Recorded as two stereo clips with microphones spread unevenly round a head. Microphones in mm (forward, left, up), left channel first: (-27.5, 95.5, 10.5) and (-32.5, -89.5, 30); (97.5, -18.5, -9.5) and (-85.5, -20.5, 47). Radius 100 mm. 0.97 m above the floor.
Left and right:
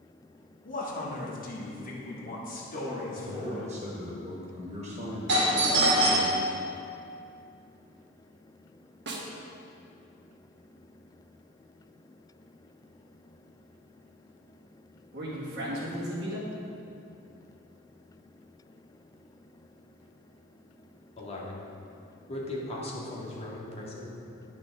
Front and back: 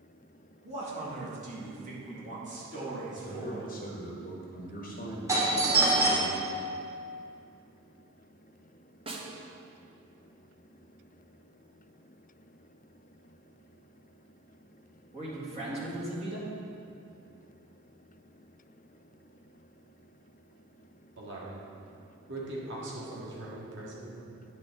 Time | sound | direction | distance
0.7 | a man speaking | 115° left | 1.5 m
3.2 | a man speaking | 35° right | 1.2 m
5.3 | a doorbell | 95° right | 1.9 m
9.1 | a snare drum | 120° right | 1.1 m
15.1 | a man speaking | 120° right | 1.8 m
21.2 | a man speaking | 145° left | 1.9 m